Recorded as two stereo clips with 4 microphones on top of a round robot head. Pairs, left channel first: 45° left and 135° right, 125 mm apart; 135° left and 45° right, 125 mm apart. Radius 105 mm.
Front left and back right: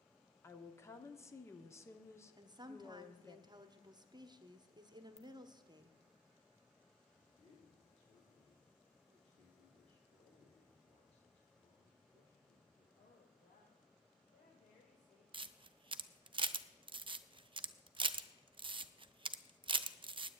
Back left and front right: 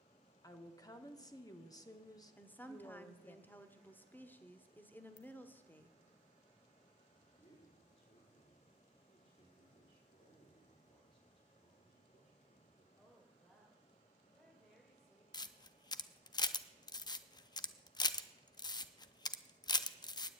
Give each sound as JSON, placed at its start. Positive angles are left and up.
{"t": 0.4, "sound": "a woman speaking", "azimuth_deg": 100, "distance_m": 1.4}
{"t": 2.4, "sound": "a woman speaking", "azimuth_deg": -160, "distance_m": 1.2}
{"t": 5.2, "sound": "a ringtone", "azimuth_deg": 135, "distance_m": 1.0}
{"t": 7.1, "sound": "a man speaking", "azimuth_deg": 85, "distance_m": 8.5}
{"t": 12.9, "sound": "a woman speaking", "azimuth_deg": 50, "distance_m": 2.0}
{"t": 15.3, "sound": "a camera shutter", "azimuth_deg": -175, "distance_m": 0.7}